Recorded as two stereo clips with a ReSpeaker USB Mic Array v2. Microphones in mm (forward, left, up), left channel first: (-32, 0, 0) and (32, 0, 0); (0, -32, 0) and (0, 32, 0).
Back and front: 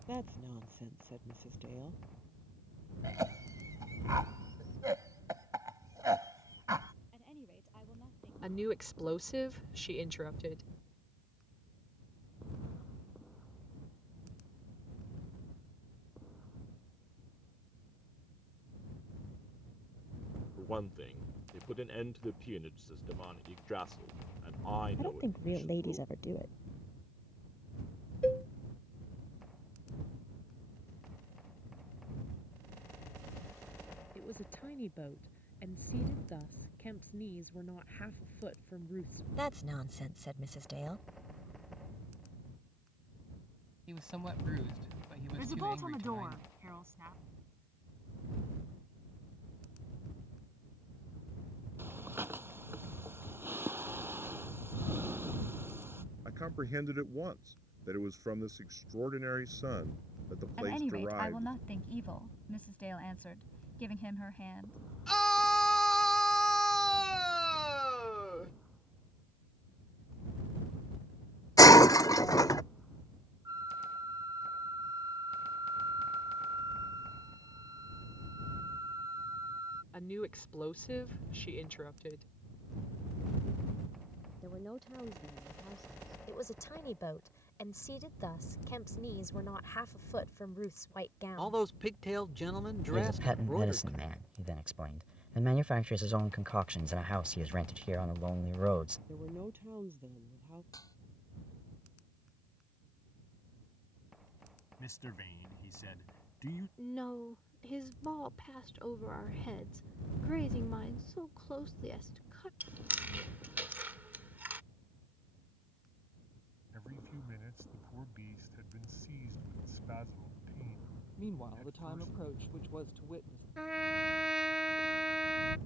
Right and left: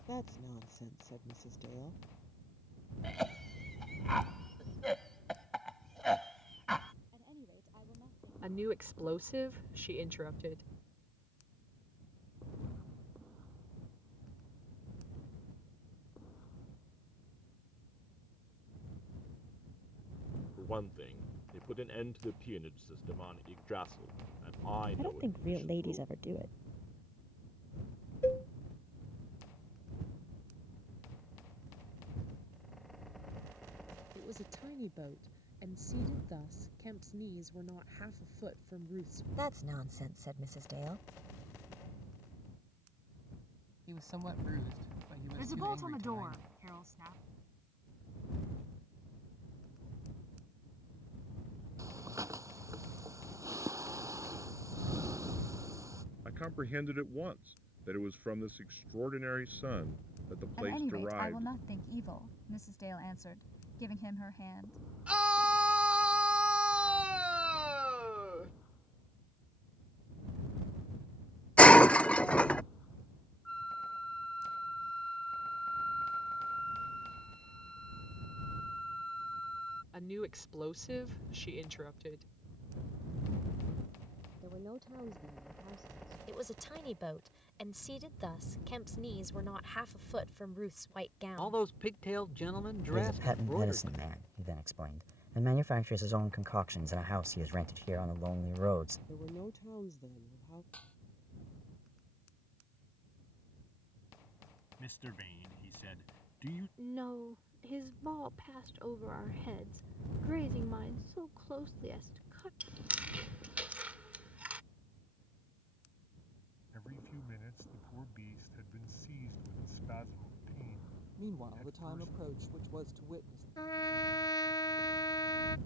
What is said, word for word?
"That's nonsense," said Missus Dale. "At any rate, I will not think—" "A new explosive?" she interrupted. "For one thing, they put an end to the peonage system on Yggdrasil, and I know I don't think real ladies ever do it." It was a tiny boat, and seated thus, Kemp's knees were not half a foot from Ruth's. "That's nonsense," said Missus Dale. He was somewhat bruised, but he was There's a bolt on the door, mind. Carol snapped. I comprehended at once that it was from this extraordinary sun that the place derived. "At any rate, I will not think evil," Missus Dale answered, giving him her hand. "A new explosive?" she interrupted. There were no townsmen in the castle. It was a tiny boat, and seated thus, Kemp's knees were not half a foot from Ruth's white gown. "All those pigtailed gentlemen dressed..." "He is a patent medicine man," he then explained, "and manufactures his own concoctions in a house he has rented here on the lonely roads." There were no towns then with how... "Mister Vane," he said, "do you..." "No, his ball passed over our heads, grazing mine so closely as to cut..." Every few minutes, the poor beast had been seized with a spasm of pain. Meanwhile, At the time first... approached which was to witness...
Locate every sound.
0.1 s a woman speaking: 55° right
3.0 s a cough: 5° right
7.1 s a woman speaking: 95° left
8.4 s a woman speaking: 95° left
20.6 s a man speaking: 110° right
25.0 s a woman speaking: 140° left
28.2 s a cowbell: 115° right
34.1 s a woman speaking: 120° left
39.4 s a woman speaking: 85° left
43.9 s a man speaking: 75° left
45.4 s a woman speaking: 50° left
51.8 s breathing: 50° left
56.2 s a man speaking: 25° left
60.6 s a woman speaking: 115° right
65.1 s a scream: 115° left
71.6 s breaking glass: 160° right
73.5 s a flute: 15° right
79.9 s a woman speaking: 175° left
84.4 s a woman speaking: 90° left
86.3 s a woman speaking: straight behind
91.4 s a man speaking: 90° right
92.9 s a man speaking: 65° left
99.1 s a woman speaking: 55° right
100.7 s dishes clattering: 160° right
104.8 s a man speaking: 145° right
106.8 s a woman speaking: 120° left
112.6 s chewing: 35° left
116.7 s a man speaking: 40° right
121.2 s a woman speaking: 115° left
123.6 s a trumpet: 80° right